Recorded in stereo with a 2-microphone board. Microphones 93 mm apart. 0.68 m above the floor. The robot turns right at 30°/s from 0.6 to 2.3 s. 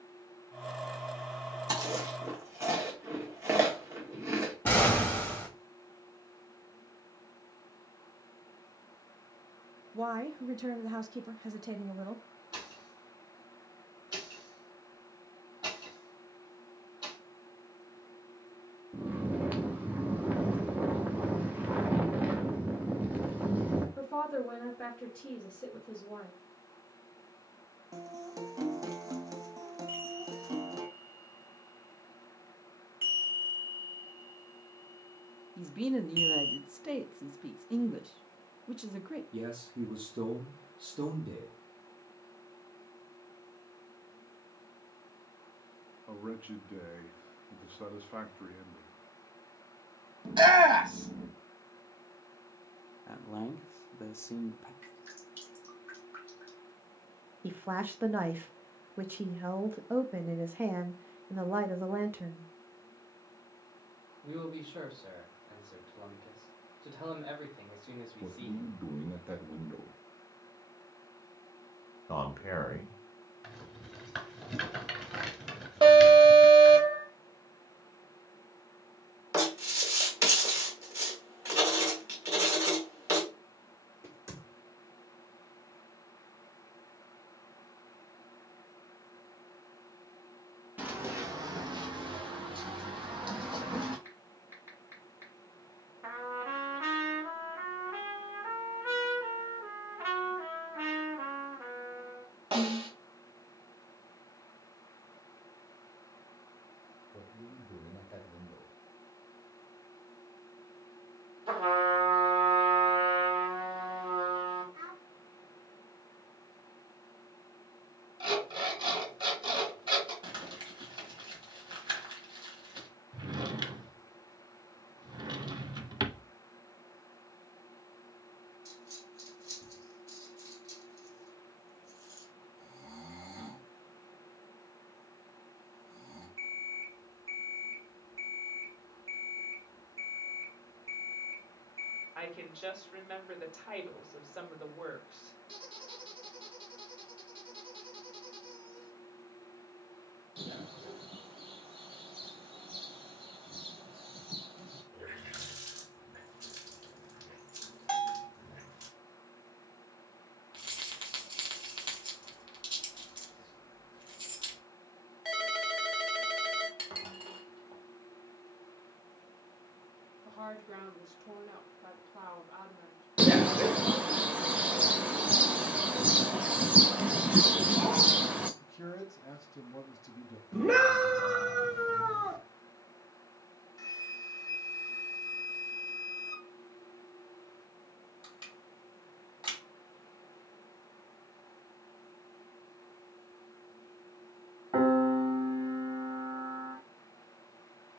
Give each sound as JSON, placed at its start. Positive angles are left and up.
{"t": 1.7, "sound": "chewing", "side_deg": -45, "distance_m": 1.3}
{"t": 4.7, "sound": "an explosion", "side_deg": 20, "distance_m": 1.0}
{"t": 9.9, "sound": "a woman speaking", "side_deg": -45, "distance_m": 0.6}
{"t": 12.5, "sound": "a pop", "side_deg": -50, "distance_m": 2.5}
{"t": 18.9, "sound": "snoring", "side_deg": -20, "distance_m": 0.9}
{"t": 24.0, "sound": "a woman speaking", "side_deg": 10, "distance_m": 1.3}
{"t": 27.9, "sound": "a guitar", "side_deg": -40, "distance_m": 0.6}
{"t": 29.9, "sound": "a chime", "side_deg": -25, "distance_m": 1.9}
{"t": 35.6, "sound": "a woman speaking", "side_deg": -10, "distance_m": 0.7}
{"t": 39.3, "sound": "a man speaking", "side_deg": -60, "distance_m": 1.0}
{"t": 46.1, "sound": "a man speaking", "side_deg": -20, "distance_m": 0.7}
{"t": 50.2, "sound": "a shout", "side_deg": -55, "distance_m": 1.1}
{"t": 53.1, "sound": "a man speaking", "side_deg": 25, "distance_m": 0.6}
{"t": 54.8, "sound": "dripping", "side_deg": -25, "distance_m": 2.5}
{"t": 57.4, "sound": "a woman speaking", "side_deg": -20, "distance_m": 0.6}
{"t": 64.2, "sound": "a man speaking", "side_deg": -50, "distance_m": 1.7}
{"t": 68.2, "sound": "a man speaking", "side_deg": -20, "distance_m": 0.7}
{"t": 72.1, "sound": "a man speaking", "side_deg": 30, "distance_m": 1.0}
{"t": 73.4, "sound": "a rattle", "side_deg": -5, "distance_m": 2.0}
{"t": 75.8, "sound": "an alarm", "side_deg": -65, "distance_m": 1.0}
{"t": 79.3, "sound": "writing", "side_deg": -30, "distance_m": 1.8}
{"t": 84.0, "sound": "a crack", "side_deg": -30, "distance_m": 2.0}
{"t": 90.8, "sound": "running footsteps", "side_deg": -15, "distance_m": 1.1}
{"t": 94.0, "sound": "typing on a keyboard", "side_deg": -30, "distance_m": 1.9}
{"t": 96.0, "sound": "a trumpet", "side_deg": -30, "distance_m": 1.2}
{"t": 102.5, "sound": "a snare drum", "side_deg": -75, "distance_m": 1.9}
{"t": 107.1, "sound": "a man speaking", "side_deg": 20, "distance_m": 1.6}
{"t": 111.5, "sound": "a trumpet", "side_deg": -70, "distance_m": 2.0}
{"t": 114.7, "sound": "a child speaking", "side_deg": -45, "distance_m": 1.3}
{"t": 118.2, "sound": "an alarm clock", "side_deg": -60, "distance_m": 2.5}
{"t": 120.2, "sound": "crumpling", "side_deg": -60, "distance_m": 1.7}
{"t": 123.1, "sound": "a drawer", "side_deg": -45, "distance_m": 0.5}
{"t": 128.7, "sound": "a dropped coin", "side_deg": -40, "distance_m": 2.0}
{"t": 132.6, "sound": "snoring", "side_deg": -40, "distance_m": 1.8}
{"t": 136.4, "sound": "an alarm clock", "side_deg": -35, "distance_m": 2.0}
{"t": 142.2, "sound": "a woman speaking", "side_deg": -10, "distance_m": 1.6}
{"t": 145.5, "sound": "a squeak", "side_deg": -65, "distance_m": 1.3}
{"t": 150.4, "sound": "a bird", "side_deg": -75, "distance_m": 1.0}
{"t": 154.9, "sound": "a running tap", "side_deg": -40, "distance_m": 2.0}
{"t": 157.9, "sound": "a bell", "side_deg": 10, "distance_m": 1.5}
{"t": 160.5, "sound": "keys jangling", "side_deg": -55, "distance_m": 1.1}
{"t": 165.2, "sound": "a ringtone", "side_deg": -5, "distance_m": 1.2}
{"t": 166.8, "sound": "dishes clattering", "side_deg": -75, "distance_m": 1.3}
{"t": 170.2, "sound": "a woman speaking", "side_deg": -40, "distance_m": 1.2}
{"t": 173.2, "sound": "a bird", "side_deg": -15, "distance_m": 0.7}
{"t": 178.6, "sound": "a man speaking", "side_deg": 35, "distance_m": 0.9}
{"t": 180.5, "sound": "a scream", "side_deg": -5, "distance_m": 1.1}
{"t": 183.8, "sound": "a flute", "side_deg": 40, "distance_m": 0.6}
{"t": 188.2, "sound": "crushing", "side_deg": -65, "distance_m": 2.5}
{"t": 194.7, "sound": "a piano", "side_deg": -70, "distance_m": 1.7}